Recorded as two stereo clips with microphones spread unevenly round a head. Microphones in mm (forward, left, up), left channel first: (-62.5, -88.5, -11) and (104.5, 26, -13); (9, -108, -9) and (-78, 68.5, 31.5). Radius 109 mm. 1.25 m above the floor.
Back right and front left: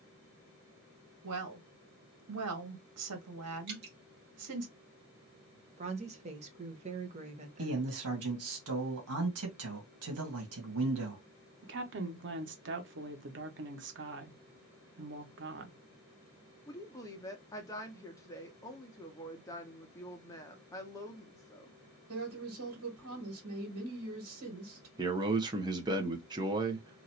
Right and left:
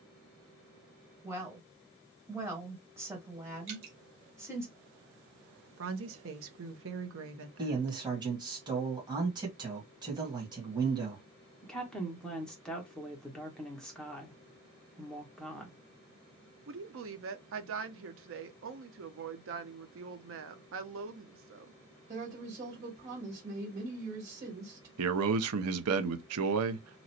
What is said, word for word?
"Well, well," said the lad, "since—" Phronsie's face grew very grave at that. He and the sergeant stole on tiptoe to the lighted window. The captain glanced doubtfully at the darkening sky and walked on. "Would you believe it? I dined here today only to avoid dining with the old man. I loathe him so." "They are the result of a promise made many years since." He arose from his bed with joy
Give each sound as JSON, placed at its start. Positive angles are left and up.
{"t": 1.2, "sound": "a woman speaking", "azimuth_deg": 35, "distance_m": 1.3}
{"t": 3.7, "sound": "dripping", "azimuth_deg": 80, "distance_m": 1.3}
{"t": 5.8, "sound": "a woman speaking", "azimuth_deg": 90, "distance_m": 0.9}
{"t": 7.6, "sound": "a man speaking", "azimuth_deg": 40, "distance_m": 1.5}
{"t": 11.6, "sound": "a woman speaking", "azimuth_deg": 15, "distance_m": 1.0}
{"t": 16.7, "sound": "a woman speaking", "azimuth_deg": 135, "distance_m": 0.8}
{"t": 22.1, "sound": "a woman speaking", "azimuth_deg": 60, "distance_m": 2.0}
{"t": 25.0, "sound": "a man speaking", "azimuth_deg": 105, "distance_m": 0.7}